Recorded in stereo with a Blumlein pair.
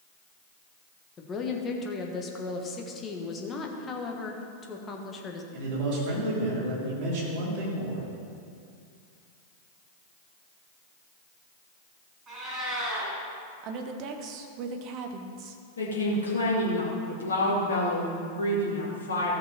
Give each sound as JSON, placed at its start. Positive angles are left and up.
{"t": 1.2, "sound": "a woman speaking", "azimuth_deg": 20, "distance_m": 1.6}
{"t": 5.5, "sound": "a man speaking", "azimuth_deg": -40, "distance_m": 4.0}
{"t": 12.3, "sound": "a cat meowing", "azimuth_deg": -20, "distance_m": 3.5}
{"t": 13.6, "sound": "a woman speaking", "azimuth_deg": -40, "distance_m": 1.2}
{"t": 15.8, "sound": "a woman speaking", "azimuth_deg": 70, "distance_m": 2.0}